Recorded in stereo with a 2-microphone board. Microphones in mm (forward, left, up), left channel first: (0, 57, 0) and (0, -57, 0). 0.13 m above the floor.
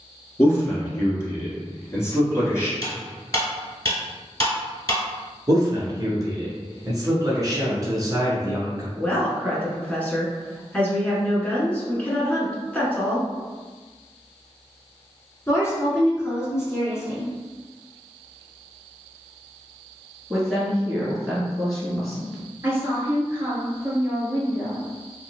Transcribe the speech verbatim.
Wolfhound, he repeated, and slipped like a sh- Wolfhound, he repeated, and slipped like a shadow to the side of the oncoming. Well, cried the professor, as we have no guns, we cannot hunt, that's all. Doors opened and closed mysteriously. With them here, with them close, we mustn't. I saw him come from your window.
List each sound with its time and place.
0.4 s a man speaking: 25° left (ahead or behind), 1.5 m
2.8 s cutlery clinking: 35° left (ahead or behind), 1.1 m
5.5 s a man speaking: 35° right (ahead or behind), 1.3 m
9.0 s a woman speaking: 10° left (ahead or behind), 1.2 m
15.5 s a woman speaking: 25° left (ahead or behind), 1.4 m
20.3 s a woman speaking: centre (ahead or behind), 1.6 m
22.6 s a woman speaking: 20° right (ahead or behind), 1.9 m